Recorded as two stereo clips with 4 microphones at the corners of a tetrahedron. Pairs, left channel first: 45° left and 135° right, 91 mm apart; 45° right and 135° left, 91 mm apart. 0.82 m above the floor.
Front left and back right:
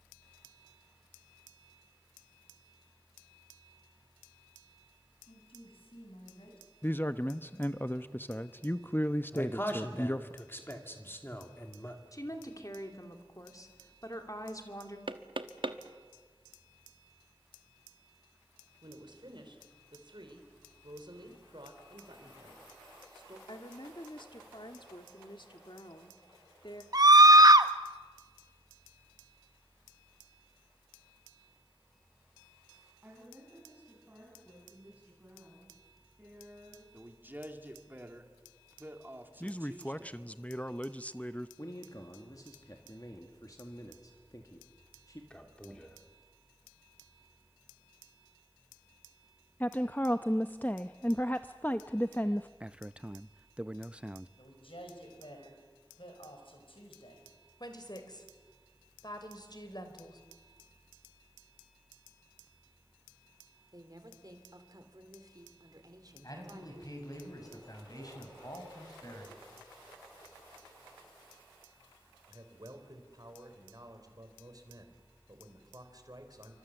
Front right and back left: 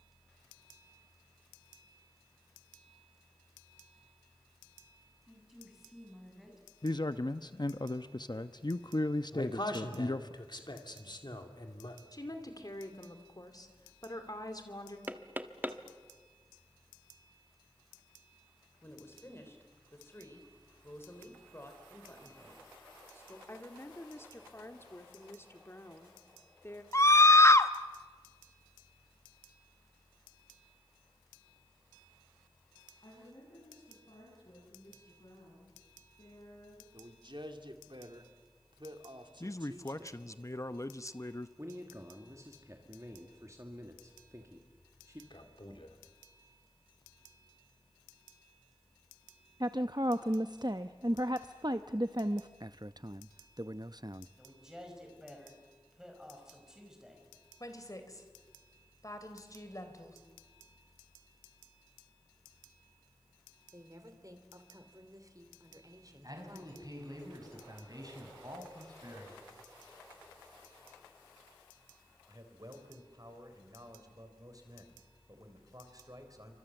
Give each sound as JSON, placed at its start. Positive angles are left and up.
{"t": 5.3, "sound": "a woman speaking", "azimuth_deg": 50, "distance_m": 5.5}
{"t": 6.8, "sound": "a man speaking", "azimuth_deg": -20, "distance_m": 0.6}
{"t": 9.3, "sound": "a man speaking", "azimuth_deg": -20, "distance_m": 2.5}
{"t": 12.1, "sound": "a woman speaking", "azimuth_deg": -5, "distance_m": 2.5}
{"t": 15.1, "sound": "knocking", "azimuth_deg": -155, "distance_m": 1.0}
{"t": 18.8, "sound": "a woman speaking", "azimuth_deg": -105, "distance_m": 3.5}
{"t": 23.5, "sound": "a woman speaking", "azimuth_deg": 15, "distance_m": 1.7}
{"t": 26.9, "sound": "a scream", "azimuth_deg": -95, "distance_m": 0.8}
{"t": 33.0, "sound": "a woman speaking", "azimuth_deg": -65, "distance_m": 7.5}
{"t": 36.9, "sound": "a man speaking", "azimuth_deg": 160, "distance_m": 2.5}
{"t": 39.4, "sound": "a man speaking", "azimuth_deg": -20, "distance_m": 0.8}
{"t": 41.6, "sound": "a man speaking", "azimuth_deg": 85, "distance_m": 1.9}
{"t": 45.3, "sound": "a man speaking", "azimuth_deg": -35, "distance_m": 3.0}
{"t": 49.6, "sound": "a woman speaking", "azimuth_deg": 115, "distance_m": 0.6}
{"t": 52.6, "sound": "a man speaking", "azimuth_deg": 150, "distance_m": 0.5}
{"t": 54.4, "sound": "a man speaking", "azimuth_deg": 50, "distance_m": 5.0}
{"t": 57.6, "sound": "a woman speaking", "azimuth_deg": 5, "distance_m": 3.0}
{"t": 63.7, "sound": "a woman speaking", "azimuth_deg": 180, "distance_m": 3.0}
{"t": 66.2, "sound": "a man speaking", "azimuth_deg": 90, "distance_m": 5.5}
{"t": 72.3, "sound": "a man speaking", "azimuth_deg": 180, "distance_m": 3.5}